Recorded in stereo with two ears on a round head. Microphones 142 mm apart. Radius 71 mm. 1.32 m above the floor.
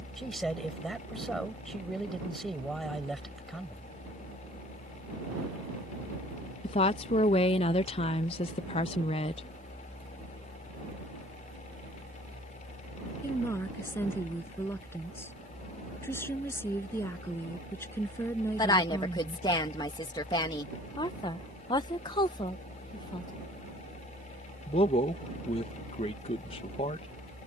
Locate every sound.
0.2 s a man speaking: centre (ahead or behind)
6.6 s a woman speaking: 35° left (ahead or behind)
13.2 s a woman speaking: 15° left (ahead or behind)
18.6 s a woman speaking: 25° left (ahead or behind)
21.0 s a woman speaking: 30° left (ahead or behind)
24.7 s a man speaking: 35° left (ahead or behind)